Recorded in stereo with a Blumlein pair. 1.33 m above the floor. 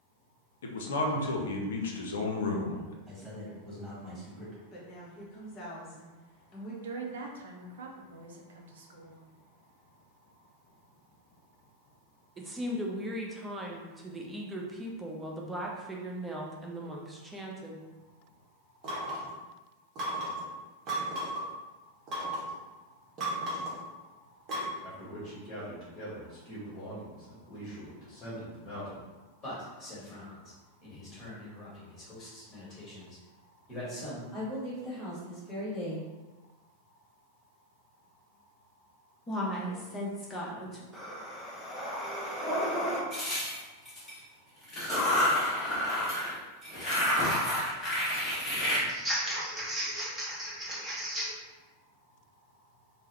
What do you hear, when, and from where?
0.6 s a man speaking: 60° left, 0.6 m
3.1 s a man speaking: 10° right, 1.9 m
4.7 s a woman speaking: 25° left, 1.1 m
6.8 s a woman speaking: 65° right, 0.6 m
12.4 s a woman speaking: 5° right, 0.6 m
18.8 s knocking: 30° right, 1.0 m
24.8 s a man speaking: 25° left, 1.2 m
29.4 s a man speaking: 20° left, 1.6 m
34.3 s a woman speaking: 15° left, 1.7 m
39.3 s a woman speaking: 15° left, 1.0 m
40.9 s breathing: 10° left, 0.7 m
43.1 s a crack: 15° left, 1.3 m
48.9 s scissors: 5° right, 1.1 m